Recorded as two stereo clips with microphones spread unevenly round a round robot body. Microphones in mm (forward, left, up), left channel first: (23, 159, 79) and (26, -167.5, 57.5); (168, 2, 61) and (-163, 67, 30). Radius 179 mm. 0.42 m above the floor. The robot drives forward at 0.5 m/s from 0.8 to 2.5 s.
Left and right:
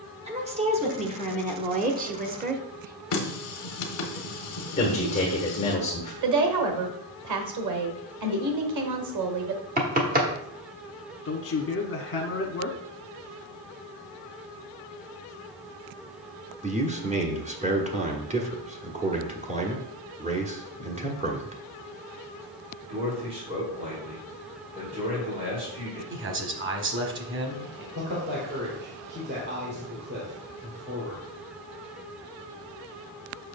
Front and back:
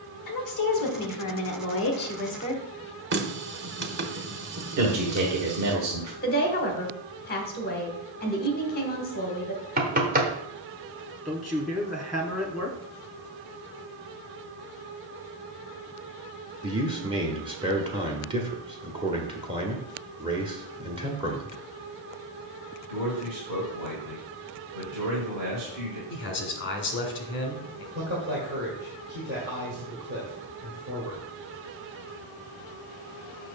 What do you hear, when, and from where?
0.3 s a woman speaking: 25° right, 1.4 m; by 3.0 s 75° right, 1.0 m
3.1 s a running tap: 120° left, 1.1 m
4.8 s a man speaking: 160° left, 1.3 m
6.2 s a woman speaking: 75° right, 1.5 m
9.8 s knocking: 140° right, 1.2 m
11.2 s a man speaking: 90° left, 1.1 m
16.6 s a man speaking: 135° right, 1.3 m
22.9 s a man speaking: 160° right, 2.5 m
26.1 s a man speaking: 60° right, 1.5 m
27.9 s a man speaking: 140° right, 2.0 m